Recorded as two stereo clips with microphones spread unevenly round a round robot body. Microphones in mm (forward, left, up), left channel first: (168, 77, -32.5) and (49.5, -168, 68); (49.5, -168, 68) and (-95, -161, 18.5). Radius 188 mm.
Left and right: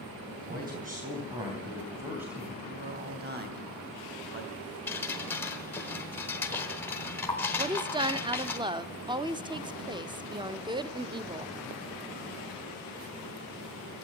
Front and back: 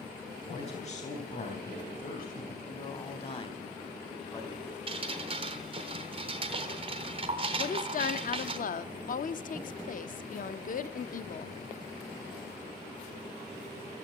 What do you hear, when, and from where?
0.4 s a man speaking: 55° right, 4 m; by 2.6 s 20° right, 3 m
2.7 s a man speaking: 60° right, 3.5 m
4.9 s dripping: 135° left, 0.8 m
7.6 s a woman speaking: 20° right, 0.8 m